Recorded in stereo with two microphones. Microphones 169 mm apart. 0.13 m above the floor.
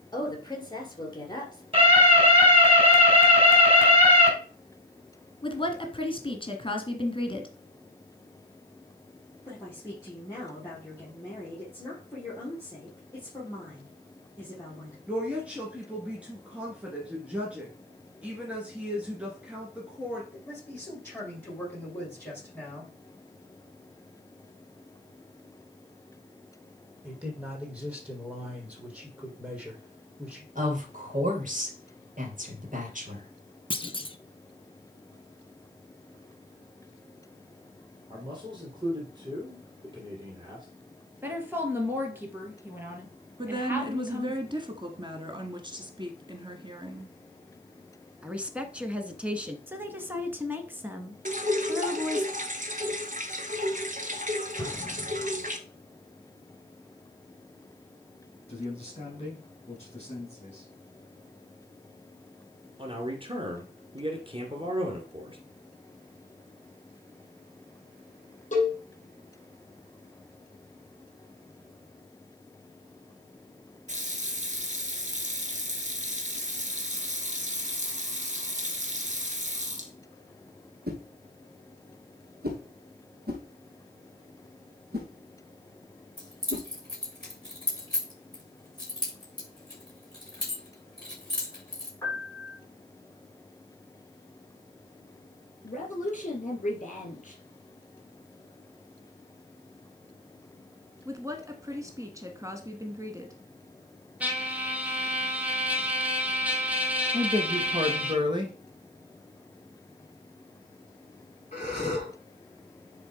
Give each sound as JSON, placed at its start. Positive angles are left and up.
{"t": 0.1, "sound": "a woman speaking", "side_deg": 25, "distance_m": 3.0}
{"t": 1.7, "sound": "a scream", "side_deg": -30, "distance_m": 3.5}
{"t": 5.4, "sound": "a woman speaking", "side_deg": 30, "distance_m": 1.5}
{"t": 9.4, "sound": "a woman speaking", "side_deg": 20, "distance_m": 4.5}
{"t": 15.1, "sound": "a woman speaking", "side_deg": -5, "distance_m": 2.0}
{"t": 20.3, "sound": "a man speaking", "side_deg": 15, "distance_m": 6.0}
{"t": 27.0, "sound": "a man speaking", "side_deg": -5, "distance_m": 4.0}
{"t": 30.6, "sound": "a woman speaking", "side_deg": -50, "distance_m": 3.0}
{"t": 33.7, "sound": "a clunk", "side_deg": 30, "distance_m": 0.5}
{"t": 38.1, "sound": "a man speaking", "side_deg": -25, "distance_m": 3.5}
{"t": 41.2, "sound": "a woman speaking", "side_deg": -15, "distance_m": 2.5}
{"t": 43.4, "sound": "a woman speaking", "side_deg": -30, "distance_m": 1.6}
{"t": 48.2, "sound": "a woman speaking", "side_deg": -5, "distance_m": 1.1}
{"t": 49.7, "sound": "a woman speaking", "side_deg": -10, "distance_m": 1.3}
{"t": 51.2, "sound": "dripping", "side_deg": -50, "distance_m": 1.1}
{"t": 54.6, "sound": "an explosion", "side_deg": 30, "distance_m": 3.0}
{"t": 58.5, "sound": "a man speaking", "side_deg": 40, "distance_m": 6.0}
{"t": 62.8, "sound": "a man speaking", "side_deg": -30, "distance_m": 2.0}
{"t": 68.5, "sound": "a cowbell", "side_deg": 45, "distance_m": 5.5}
{"t": 73.9, "sound": "a running tap", "side_deg": -45, "distance_m": 1.6}
{"t": 80.9, "sound": "a whoosh", "side_deg": -70, "distance_m": 2.5}
{"t": 86.2, "sound": "keys jangling", "side_deg": 25, "distance_m": 6.5}
{"t": 92.0, "sound": "a piano", "side_deg": 10, "distance_m": 5.5}
{"t": 95.6, "sound": "a woman speaking", "side_deg": 45, "distance_m": 3.5}
{"t": 101.0, "sound": "a woman speaking", "side_deg": -20, "distance_m": 1.1}
{"t": 104.2, "sound": "a trumpet", "side_deg": -10, "distance_m": 1.3}
{"t": 107.1, "sound": "a man speaking", "side_deg": -30, "distance_m": 2.0}
{"t": 111.5, "sound": "breathing", "side_deg": 40, "distance_m": 5.5}